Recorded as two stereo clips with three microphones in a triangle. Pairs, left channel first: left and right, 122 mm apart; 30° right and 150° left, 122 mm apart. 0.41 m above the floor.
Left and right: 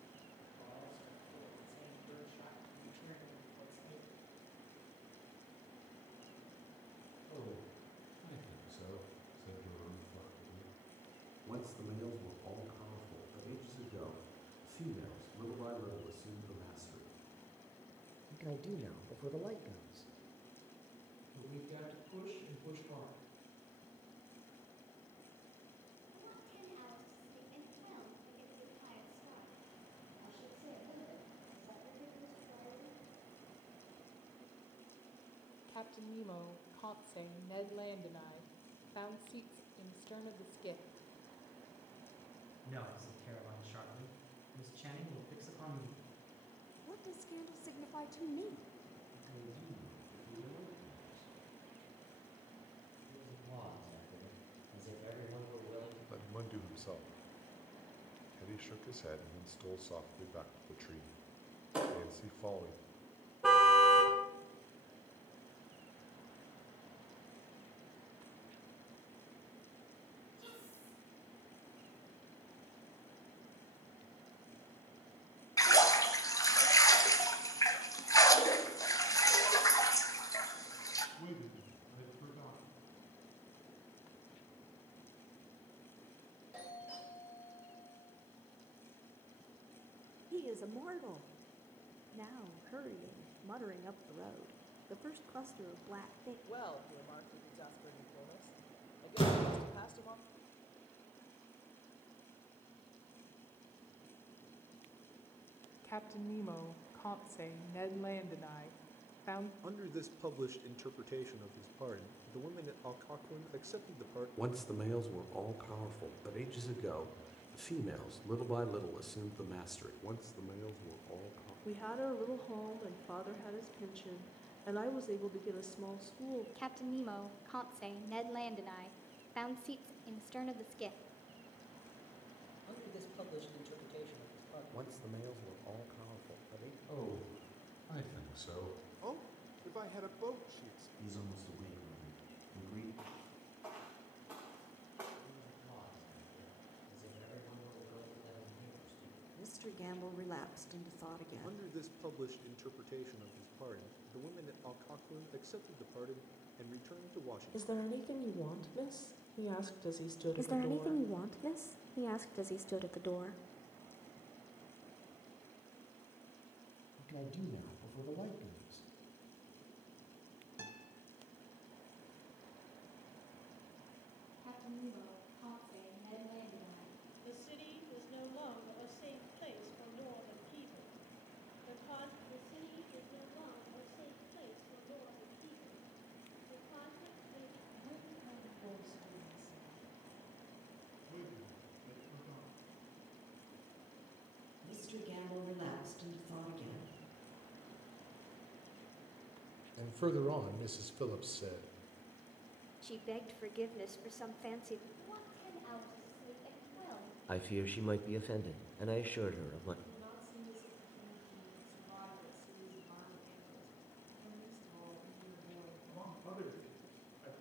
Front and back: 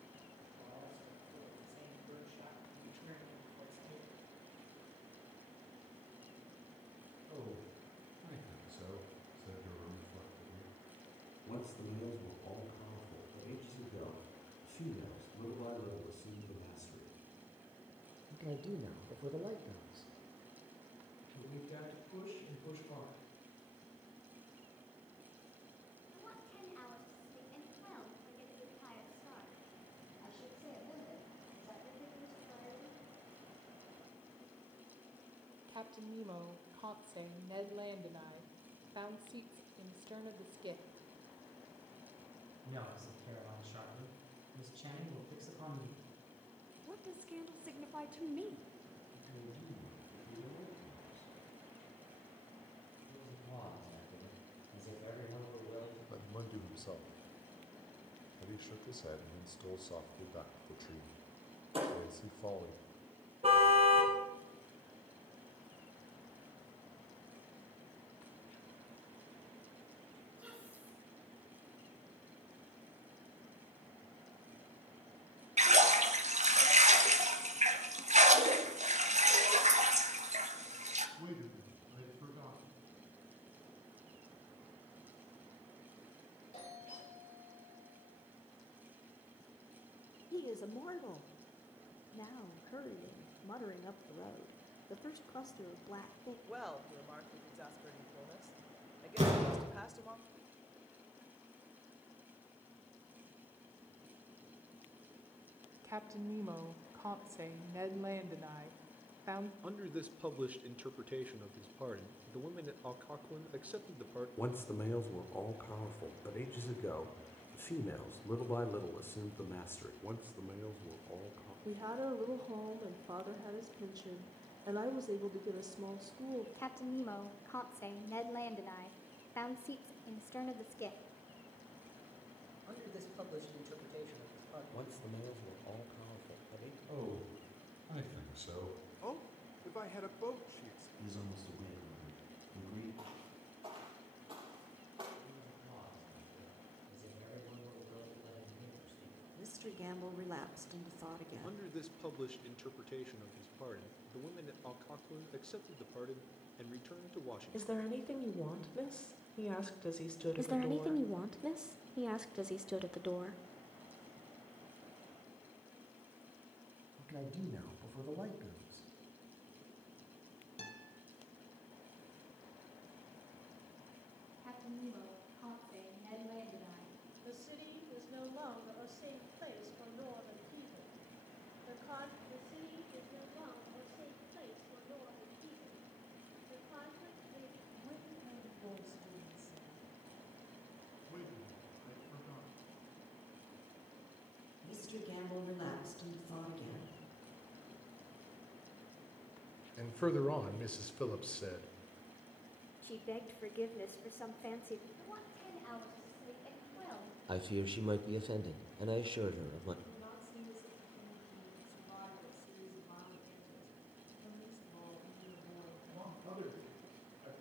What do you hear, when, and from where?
0.4 s a man speaking: 135° left, 8 m; by 4.1 s 115° left, 4.5 m
7.3 s a man speaking: 115° left, 2.5 m
11.5 s a man speaking: 30° right, 4.5 m
18.3 s a man speaking: straight behind, 1.1 m
21.3 s a woman speaking: 60° right, 7.5 m
26.1 s a woman speaking: 110° right, 4 m
30.2 s a woman speaking: 105° right, 4 m
35.7 s a woman speaking: 120° left, 1.1 m
42.6 s a man speaking: 170° right, 7.5 m
46.9 s a woman speaking: 85° left, 1.2 m
49.1 s a man speaking: 30° right, 3.5 m
53.1 s a man speaking: 55° right, 7 m
56.1 s a man speaking: 10° left, 1.5 m
61.7 s a thud: 170° right, 5 m
63.4 s a car horn: 175° right, 3 m
70.4 s a woman speaking: 135° right, 6.5 m
75.6 s a splash: 150° left, 1.0 m
81.2 s a man speaking: 110° left, 3.5 m
86.5 s a doorbell: 15° right, 9.5 m
90.3 s a woman speaking: 40° right, 0.8 m
96.5 s a woman speaking: 60° left, 1.1 m
99.2 s a door slam: 130° left, 4.5 m
105.8 s a woman speaking: 125° left, 0.8 m
109.6 s a man speaking: 140° right, 0.9 m
114.4 s a man speaking: 5° left, 1.5 m
120.0 s a man speaking: 90° left, 1.3 m
121.7 s a woman speaking: 165° left, 0.9 m
126.5 s a woman speaking: 10° left, 0.9 m
132.7 s a man speaking: 90° left, 2.5 m
134.7 s a man speaking: 40° right, 1.5 m
136.9 s a man speaking: 135° left, 2.5 m
139.0 s a man speaking: 75° right, 0.9 m
141.0 s a man speaking: 155° right, 3.5 m
143.0 s footsteps: 175° right, 9 m; by 145.1 s 165° right, 7.5 m
145.2 s a man speaking: 150° left, 8.5 m
149.3 s a woman speaking: 115° left, 1.2 m
151.4 s a man speaking: 105° right, 1.0 m
157.5 s a woman speaking: 50° left, 1.5 m
160.4 s a woman speaking: 80° left, 0.8 m
167.0 s a man speaking: 80° left, 2 m
170.6 s a guitar: 25° right, 2 m
174.4 s a woman speaking: 140° right, 5 m
177.2 s a woman speaking: 90° left, 1.9 m
182.3 s a woman speaking: 85° left, 2 m
187.7 s a woman speaking: 145° right, 2.5 m
191.1 s a man speaking: 95° right, 4.5 m
194.6 s a woman speaking: 70° right, 7 m
199.8 s a man speaking: 110° right, 1.4 m
202.8 s a woman speaking: 10° left, 1.3 m
205.0 s a woman speaking: 40° left, 2.5 m
207.3 s a man speaking: 160° left, 1.0 m
209.8 s a woman speaking: 65° right, 4.5 m
215.9 s a man speaking: 165° left, 7.5 m